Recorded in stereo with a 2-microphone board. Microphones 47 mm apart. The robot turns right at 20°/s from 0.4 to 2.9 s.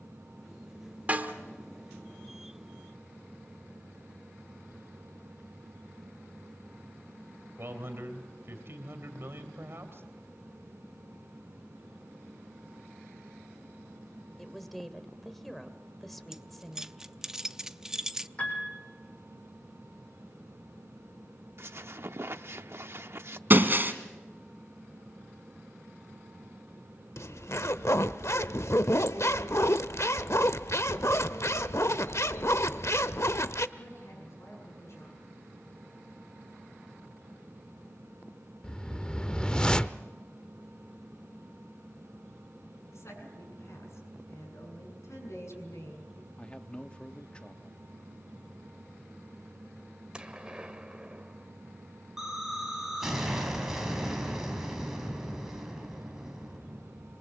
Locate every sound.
1.1 s a snare drum: 30° right (ahead or behind), 1.7 m; by 1.4 s 35° right (ahead or behind), 1.7 m
7.6 s a man speaking: 60° right (ahead or behind), 3 m
14.4 s a woman speaking: 5° left (ahead or behind), 2 m
16.3 s keys jangling: 10° right (ahead or behind), 0.6 m
18.4 s a piano: 30° left (ahead or behind), 4.5 m
21.6 s a squeak: 60° right (ahead or behind), 0.8 m
23.5 s breaking glass: 45° right (ahead or behind), 1.6 m
27.2 s a zipper: 85° left, 0.7 m
33.8 s a woman speaking: 80° left, 6.5 m
38.6 s a whoosh: 15° left (ahead or behind), 0.6 m
42.9 s a woman speaking: 80° left, 6.5 m
46.4 s a man speaking: 20° left (ahead or behind), 0.9 m
50.1 s a gunshot: 15° right (ahead or behind), 1.6 m
52.2 s an explosion: 10° right (ahead or behind), 4.5 m